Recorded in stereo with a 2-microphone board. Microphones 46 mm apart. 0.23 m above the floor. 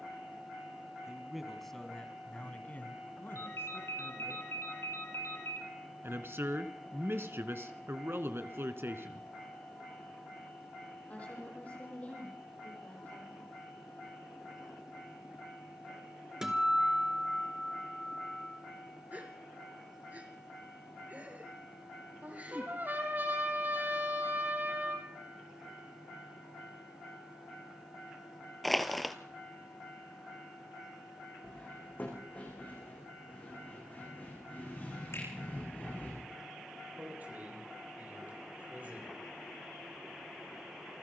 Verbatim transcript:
They wriggle so that, now and again, one slips from the grip. An absurd, mischievous, irrelevant flirtation. I shall never sleep again, replied Poetry and Rosé.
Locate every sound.
1.1 s a man speaking: 10° right (ahead or behind), 2.5 m; by 4.3 s 65° left (ahead or behind), 3.5 m
3.4 s a ringtone: 80° left, 3.5 m
6.0 s a man speaking: 60° right (ahead or behind), 2.0 m
11.1 s a woman speaking: 30° left (ahead or behind), 10 m
16.4 s a guitar: 10° right (ahead or behind), 3 m
19.1 s a gasp: 30° right (ahead or behind), 2.5 m
22.2 s a trumpet: 40° right (ahead or behind), 4.5 m
28.6 s crushing: centre (ahead or behind), 1.2 m
31.4 s cutlery clinking: 40° left (ahead or behind), 10 m
35.1 s a finger snap: 70° left (ahead or behind), 10 m
37.0 s a man speaking: 35° right (ahead or behind), 7.5 m